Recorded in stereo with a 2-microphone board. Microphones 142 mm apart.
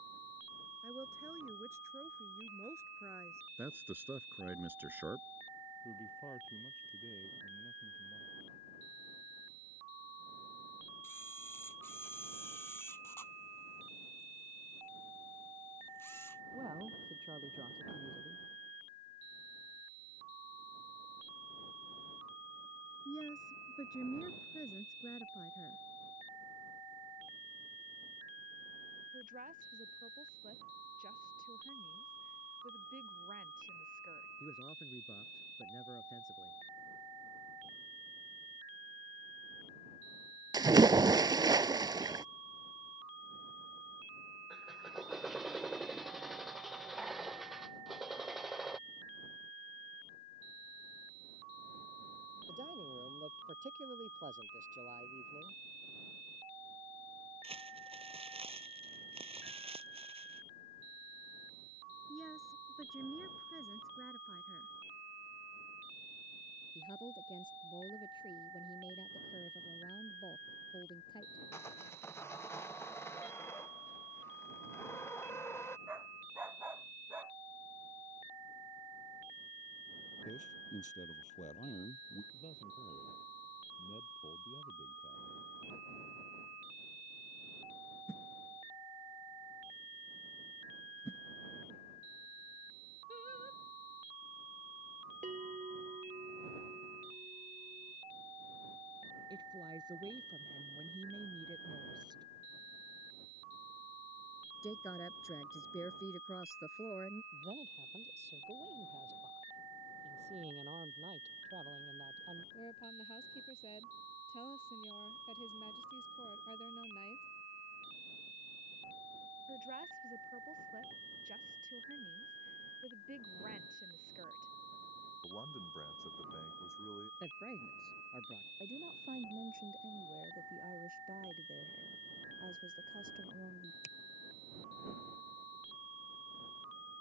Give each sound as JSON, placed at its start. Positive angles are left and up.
{"t": 0.8, "sound": "a woman speaking", "side_deg": -20}
{"t": 3.6, "sound": "a man speaking", "side_deg": -15}
{"t": 5.8, "sound": "a man speaking", "side_deg": 15}
{"t": 11.0, "sound": "a camera shutter", "side_deg": 15}
{"t": 16.5, "sound": "a woman speaking", "side_deg": -35}
{"t": 23.1, "sound": "a woman speaking", "side_deg": 25}
{"t": 29.1, "sound": "a woman speaking", "side_deg": -75}
{"t": 34.4, "sound": "a man speaking", "side_deg": 30}
{"t": 40.5, "sound": "a splash", "side_deg": -30}
{"t": 44.5, "sound": "a drill", "side_deg": 0}
{"t": 52.5, "sound": "a man speaking", "side_deg": -65}
{"t": 57.4, "sound": "crumpling", "side_deg": -45}
{"t": 62.1, "sound": "a woman speaking", "side_deg": 0}
{"t": 66.8, "sound": "a woman speaking", "side_deg": 35}
{"t": 71.5, "sound": "sawing", "side_deg": 15}
{"t": 75.9, "sound": "a dog barking", "side_deg": -15}
{"t": 80.2, "sound": "a man speaking", "side_deg": 60}
{"t": 82.3, "sound": "a man speaking", "side_deg": 65}
{"t": 88.1, "sound": "a whoosh", "side_deg": 20}
{"t": 93.1, "sound": "singing", "side_deg": -70}
{"t": 95.2, "sound": "a bell", "side_deg": -60}
{"t": 99.3, "sound": "a woman speaking", "side_deg": -30}
{"t": 104.6, "sound": "a woman speaking", "side_deg": 20}
{"t": 107.3, "sound": "a man speaking", "side_deg": -50}
{"t": 112.5, "sound": "a woman speaking", "side_deg": 40}
{"t": 119.5, "sound": "a woman speaking", "side_deg": -70}
{"t": 125.2, "sound": "a man speaking", "side_deg": 20}
{"t": 127.2, "sound": "a man speaking", "side_deg": 5}
{"t": 128.6, "sound": "a woman speaking", "side_deg": -75}
{"t": 133.8, "sound": "a finger snap", "side_deg": 50}